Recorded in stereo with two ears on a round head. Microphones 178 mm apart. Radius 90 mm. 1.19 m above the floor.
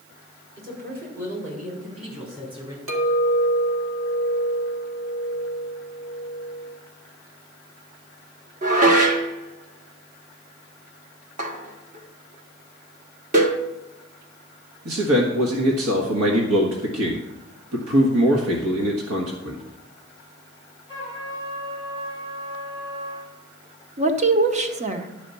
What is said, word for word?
It's a perfect little Lady of the Cathedral, said Zorinda. This event was in itself a mighty blow to the king, but proved more fatal in its consequence. What do you wish, sir?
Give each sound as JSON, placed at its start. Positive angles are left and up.
{"t": 0.6, "sound": "a man speaking", "side_deg": -50, "distance_m": 4.5}
{"t": 2.9, "sound": "a clink", "side_deg": -80, "distance_m": 2.5}
{"t": 8.6, "sound": "dishes clattering", "side_deg": -40, "distance_m": 1.2}
{"t": 14.8, "sound": "a man speaking", "side_deg": -85, "distance_m": 1.4}
{"t": 20.9, "sound": "a trumpet", "side_deg": -20, "distance_m": 5.0}
{"t": 24.0, "sound": "a woman speaking", "side_deg": -35, "distance_m": 1.0}